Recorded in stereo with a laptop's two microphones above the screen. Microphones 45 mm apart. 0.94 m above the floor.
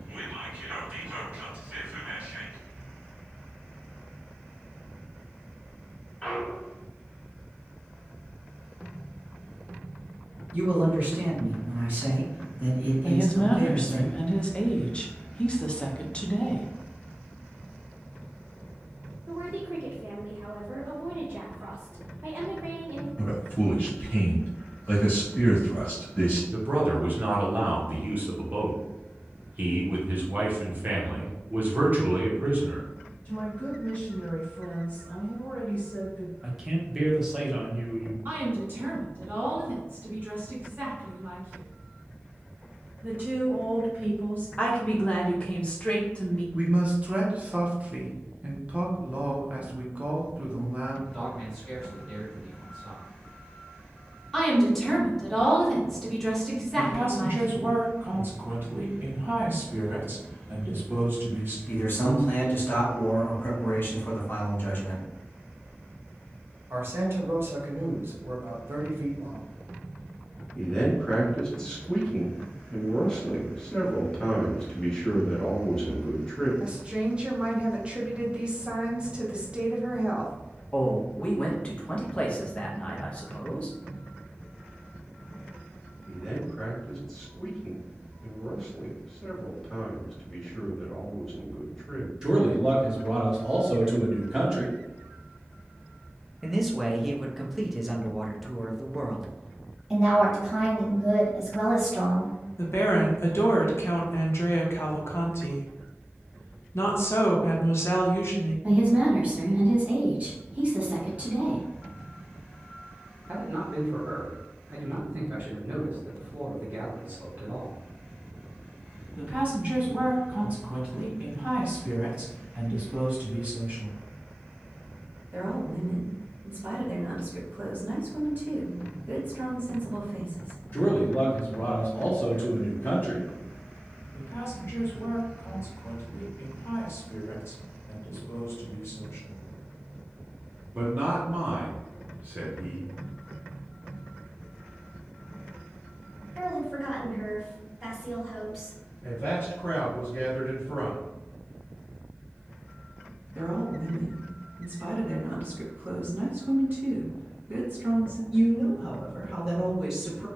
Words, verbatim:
You will understand me when I say that it is his manners and his age. He's the second today. The worthy Cricket family, however, avoided Jack Frost by emigrating in... What a foolish pain. Like a spear thrust, this... The brother was not allowed the use of a boat. He, with his wife and family, was virtually a prisoner. To my good missionary friends, I have already said that... I can't bear the sight on you. you... I am determined at all events to be dressed exactly like you. The two old peoples, I can be glad you came straight to me. We must tread softly and talk low as we go through the land. Dogman scarcely dared to leave my side. I am determined at all events to be dressed exactly like you. The passengers were consequently in high spirits and disposed to be speedy. Either some plan to stop war or preparation for the final judgment. Our Santa Rosa canoes were about thirty feet long. He then practiced squeaking and rustling several times to be sure that all was in good trim. A stranger might have attributed these signs to the state of her health. Oh, we went to twenty places that night, I suppose. He then practiced squeaking and rustling several times to be sure that all was in good trim. Surely luck has brought us also to a new country. In this way, he would complete his underwater tour of the world. And thou art kind and good as well as strong. The Baron adored Count Andrea Cavalcanti. Not so Mademoiselle Eugenie. By his manners, sir, and his age. He's the second today. Had it not been for her, I do not think I should have noticed that the floor of the galley sloped at all. The passengers were, consequently, in high spirits and disposed to be social. They're all women. In spite of their nondescript clothes, nice women too. Good, strong, sensible faces. Surely luck has brought us also to a new country. The passengers were, consequently, in high spirits and disposed to be social. But not mine, said he. Earl had forgotten her facile hopes. A vast crowd was gathered in front. They're all women. In spite of their nondescript clothes, nice women too. Good, strong sense. You know, however, how that always super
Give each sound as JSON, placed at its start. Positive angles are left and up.
{"t": 0.1, "sound": "whispering", "side_deg": -30, "distance_m": 1.2}
{"t": 6.2, "sound": "a clunk", "side_deg": 15, "distance_m": 0.9}
{"t": 10.5, "sound": "a man speaking", "side_deg": -50, "distance_m": 1.6}
{"t": 13.0, "sound": "a woman speaking", "side_deg": 20, "distance_m": 0.6}
{"t": 19.3, "sound": "a woman speaking", "side_deg": -50, "distance_m": 1.1}
{"t": 23.2, "sound": "a man speaking", "side_deg": 35, "distance_m": 1.3}
{"t": 26.5, "sound": "a man speaking", "side_deg": -40, "distance_m": 0.7}
{"t": 33.2, "sound": "a woman speaking", "side_deg": 30, "distance_m": 1.2}
{"t": 36.4, "sound": "a man speaking", "side_deg": -10, "distance_m": 0.6}
{"t": 38.2, "sound": "a woman speaking", "side_deg": -50, "distance_m": 1.6}
{"t": 43.0, "sound": "a woman speaking", "side_deg": -45, "distance_m": 0.8}
{"t": 44.6, "sound": "a woman speaking", "side_deg": 25, "distance_m": 0.9}
{"t": 46.5, "sound": "a man speaking", "side_deg": -30, "distance_m": 0.6}
{"t": 51.0, "sound": "a man speaking", "side_deg": -10, "distance_m": 1.5}
{"t": 54.3, "sound": "a woman speaking", "side_deg": 0, "distance_m": 1.1}
{"t": 56.8, "sound": "a woman speaking", "side_deg": -55, "distance_m": 1.1}
{"t": 61.7, "sound": "a man speaking", "side_deg": 50, "distance_m": 0.8}
{"t": 66.7, "sound": "a man speaking", "side_deg": -60, "distance_m": 0.8}
{"t": 70.5, "sound": "a man speaking", "side_deg": 15, "distance_m": 0.8}
{"t": 76.6, "sound": "a woman speaking", "side_deg": -25, "distance_m": 0.7}
{"t": 80.7, "sound": "a man speaking", "side_deg": 30, "distance_m": 0.6}
{"t": 86.0, "sound": "a man speaking", "side_deg": 0, "distance_m": 1.6}
{"t": 92.2, "sound": "a man speaking", "side_deg": -15, "distance_m": 1.5}
{"t": 96.4, "sound": "a man speaking", "side_deg": -5, "distance_m": 0.6}
{"t": 99.9, "sound": "a woman speaking", "side_deg": -5, "distance_m": 1.4}
{"t": 102.6, "sound": "a woman speaking", "side_deg": 70, "distance_m": 0.7}
{"t": 108.6, "sound": "a woman speaking", "side_deg": -30, "distance_m": 1.0}
{"t": 113.3, "sound": "a man speaking", "side_deg": -45, "distance_m": 0.8}
{"t": 119.2, "sound": "a woman speaking", "side_deg": -30, "distance_m": 1.5}
{"t": 125.3, "sound": "a woman speaking", "side_deg": -45, "distance_m": 1.6}
{"t": 130.7, "sound": "a man speaking", "side_deg": 40, "distance_m": 0.7}
{"t": 134.1, "sound": "a woman speaking", "side_deg": 70, "distance_m": 1.0}
{"t": 140.8, "sound": "a man speaking", "side_deg": -35, "distance_m": 0.6}
{"t": 146.3, "sound": "a woman speaking", "side_deg": -10, "distance_m": 1.0}
{"t": 149.0, "sound": "a man speaking", "side_deg": 50, "distance_m": 1.3}
{"t": 153.3, "sound": "a woman speaking", "side_deg": -50, "distance_m": 1.6}
{"t": 158.3, "sound": "a woman speaking", "side_deg": -10, "distance_m": 1.3}